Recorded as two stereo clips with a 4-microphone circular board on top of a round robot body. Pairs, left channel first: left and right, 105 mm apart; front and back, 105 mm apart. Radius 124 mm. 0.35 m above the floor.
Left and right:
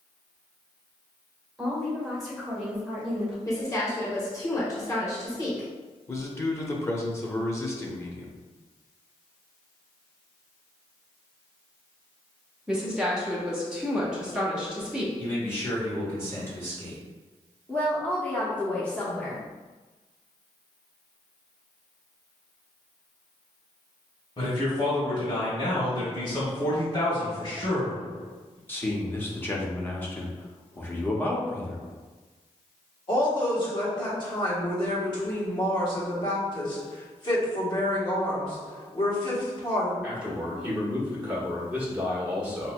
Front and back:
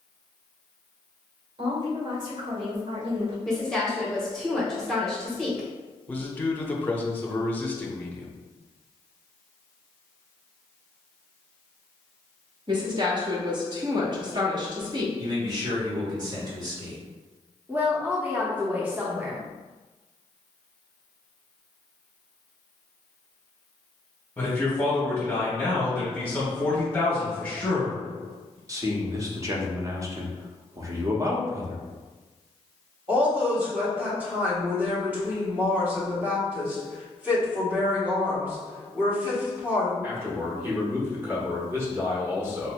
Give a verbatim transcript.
Missus Dashwood was too much astonished to speak. Missus Dashwood was too much astonished to speak. All those who at that time were there between Mars and the Baptist, fit for bearing arms, were a fifth part. Of... Afterward, he removed the cover of this dial also.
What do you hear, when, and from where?
1.6 s a woman speaking: 175° right, 2.0 m
3.5 s a woman speaking: 80° left, 1.5 m
6.1 s a man speaking: 55° left, 0.9 m
12.7 s a woman speaking: 170° right, 1.1 m
15.2 s a man speaking: 150° left, 1.8 m
17.7 s a woman speaking: 140° left, 1.1 m
24.4 s a man speaking: 70° left, 1.4 m
28.7 s a man speaking: 150° left, 0.9 m
33.1 s a woman speaking: 110° left, 1.8 m
40.0 s a man speaking: 150° right, 1.5 m